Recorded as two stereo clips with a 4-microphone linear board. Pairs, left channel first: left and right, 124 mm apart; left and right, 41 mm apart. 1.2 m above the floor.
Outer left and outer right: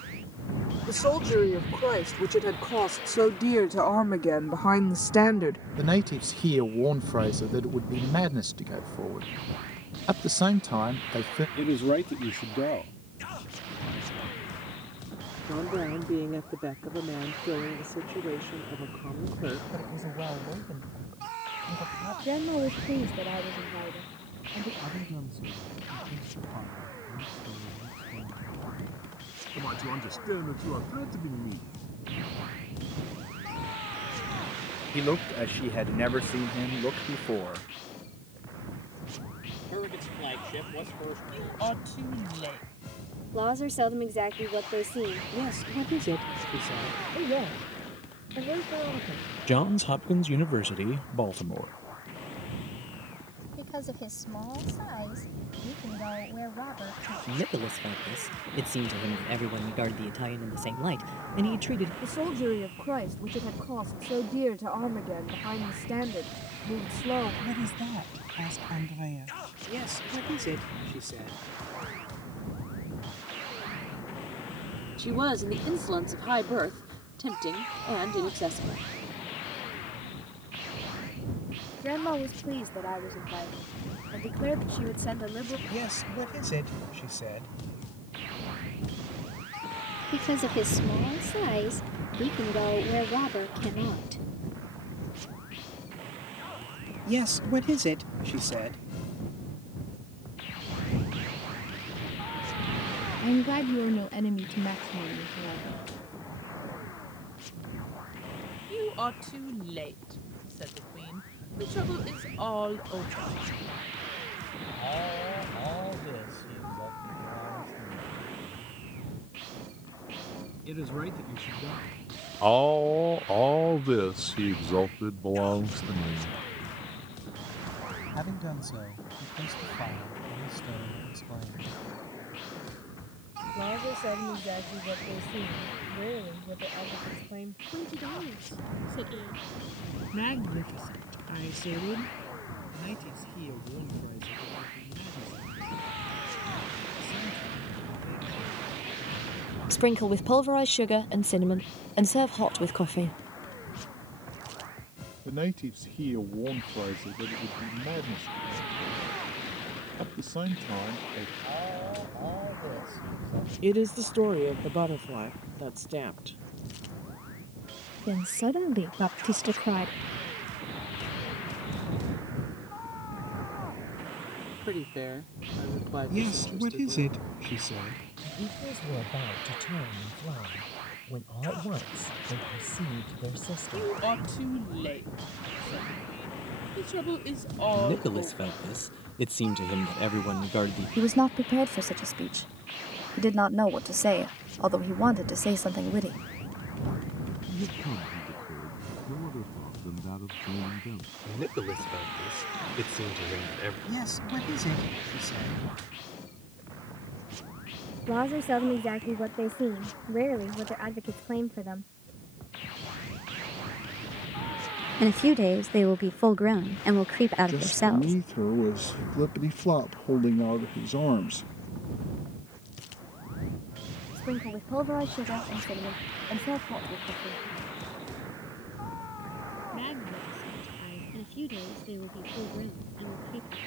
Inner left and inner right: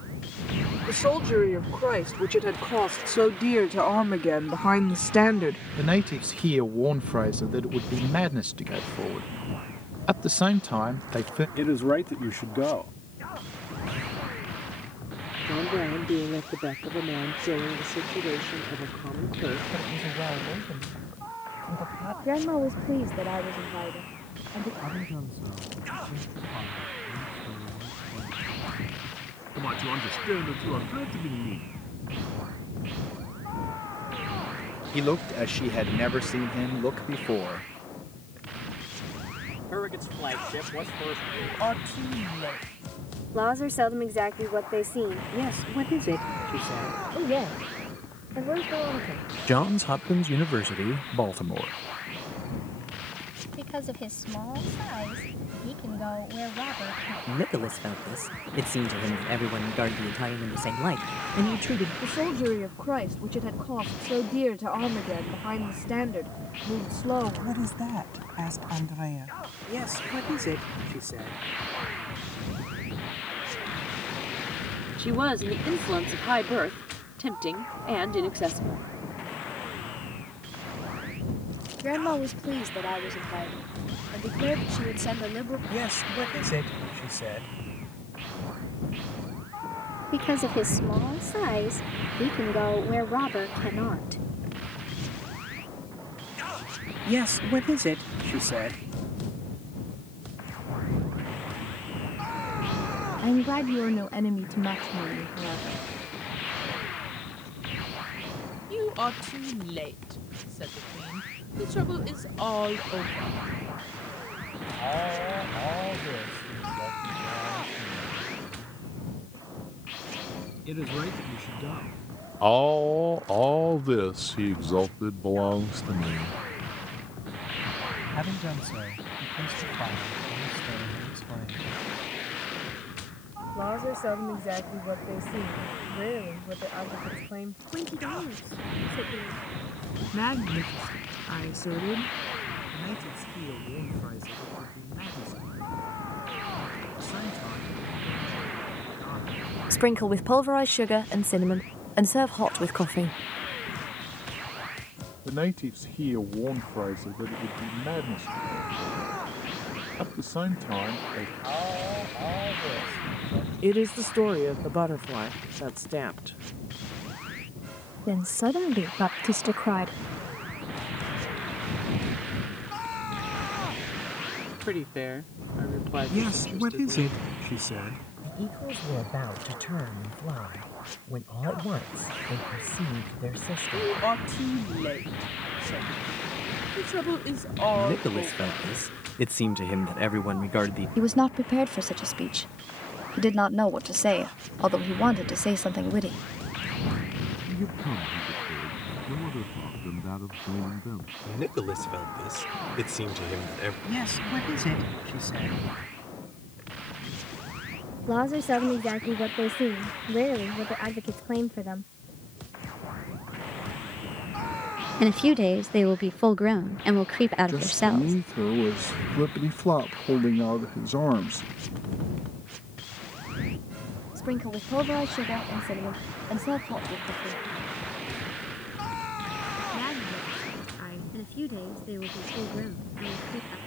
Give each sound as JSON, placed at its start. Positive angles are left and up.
{"t": 0.9, "sound": "a woman speaking", "side_deg": 30}
{"t": 5.8, "sound": "a man speaking", "side_deg": -30}
{"t": 11.6, "sound": "a man speaking", "side_deg": 85}
{"t": 15.5, "sound": "a woman speaking", "side_deg": -15}
{"t": 19.7, "sound": "a woman speaking", "side_deg": -20}
{"t": 22.2, "sound": "a woman speaking", "side_deg": -80}
{"t": 24.8, "sound": "a man speaking", "side_deg": -40}
{"t": 29.6, "sound": "a man speaking", "side_deg": 30}
{"t": 34.9, "sound": "a man speaking", "side_deg": 15}
{"t": 39.7, "sound": "a man speaking", "side_deg": 85}
{"t": 41.3, "sound": "a woman speaking", "side_deg": 55}
{"t": 43.3, "sound": "a woman speaking", "side_deg": -55}
{"t": 45.3, "sound": "a man speaking", "side_deg": -45}
{"t": 47.1, "sound": "a woman speaking", "side_deg": -75}
{"t": 49.5, "sound": "a man speaking", "side_deg": 60}
{"t": 53.6, "sound": "a woman speaking", "side_deg": 25}
{"t": 57.3, "sound": "a man speaking", "side_deg": -65}
{"t": 62.0, "sound": "a woman speaking", "side_deg": -30}
{"t": 67.4, "sound": "a woman speaking", "side_deg": -80}
{"t": 69.7, "sound": "a man speaking", "side_deg": -80}
{"t": 75.0, "sound": "a woman speaking", "side_deg": -35}
{"t": 81.8, "sound": "a woman speaking", "side_deg": 15}
{"t": 85.7, "sound": "a man speaking", "side_deg": 60}
{"t": 90.1, "sound": "a woman speaking", "side_deg": 65}
{"t": 97.1, "sound": "a man speaking", "side_deg": -60}
{"t": 103.2, "sound": "a woman speaking", "side_deg": 80}
{"t": 108.7, "sound": "a woman speaking", "side_deg": 5}
{"t": 114.8, "sound": "a man speaking", "side_deg": 65}
{"t": 120.7, "sound": "a man speaking", "side_deg": -5}
{"t": 122.4, "sound": "a man speaking", "side_deg": -5}
{"t": 128.2, "sound": "a man speaking", "side_deg": 30}
{"t": 133.6, "sound": "a woman speaking", "side_deg": -65}
{"t": 137.7, "sound": "a woman speaking", "side_deg": 40}
{"t": 140.1, "sound": "a woman speaking", "side_deg": 80}
{"t": 142.7, "sound": "a man speaking", "side_deg": 80}
{"t": 149.7, "sound": "a woman speaking", "side_deg": 50}
{"t": 155.2, "sound": "a man speaking", "side_deg": -85}
{"t": 161.4, "sound": "a man speaking", "side_deg": -80}
{"t": 163.6, "sound": "a woman speaking", "side_deg": -55}
{"t": 168.1, "sound": "a woman speaking", "side_deg": -75}
{"t": 174.7, "sound": "a woman speaking", "side_deg": -35}
{"t": 176.1, "sound": "a man speaking", "side_deg": -70}
{"t": 178.2, "sound": "a woman speaking", "side_deg": 40}
{"t": 183.7, "sound": "a woman speaking", "side_deg": 70}
{"t": 187.8, "sound": "a man speaking", "side_deg": 45}
{"t": 191.0, "sound": "a woman speaking", "side_deg": -20}
{"t": 197.5, "sound": "a man speaking", "side_deg": 50}
{"t": 201.2, "sound": "a man speaking", "side_deg": -10}
{"t": 203.9, "sound": "a man speaking", "side_deg": 30}
{"t": 208.1, "sound": "a woman speaking", "side_deg": -15}
{"t": 215.0, "sound": "a woman speaking", "side_deg": -20}
{"t": 217.5, "sound": "a man speaking", "side_deg": 65}
{"t": 224.2, "sound": "a woman speaking", "side_deg": -15}
{"t": 229.7, "sound": "a woman speaking", "side_deg": 60}
{"t": 231.1, "sound": "a woman speaking", "side_deg": 55}